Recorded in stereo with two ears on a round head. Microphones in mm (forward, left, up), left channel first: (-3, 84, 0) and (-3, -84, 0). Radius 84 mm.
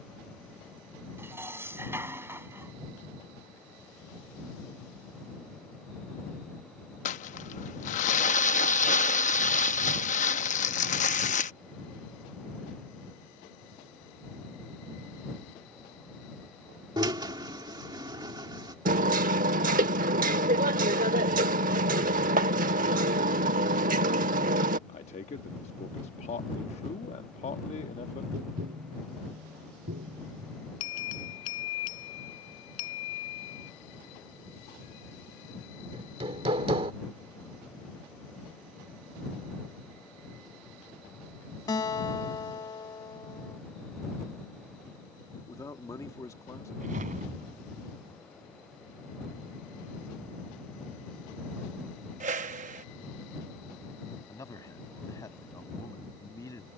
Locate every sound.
1.2 s dishes clattering: 15° right (ahead or behind)
7.0 s crumpling: 40° left (ahead or behind)
17.0 s a drill: 20° right (ahead or behind)
18.9 s hammering: 45° right (ahead or behind)
24.9 s a man speaking: 35° left (ahead or behind)
28.3 s tapping: 70° right (ahead or behind)
30.8 s a bell: 80° left
35.9 s hammering: 30° right (ahead or behind)
41.7 s a guitar: 20° left (ahead or behind)
45.5 s a man speaking: 15° left (ahead or behind)
46.8 s a whoosh: 45° right (ahead or behind)
52.2 s a whoosh: 40° right (ahead or behind)
54.3 s a man speaking: 15° left (ahead or behind)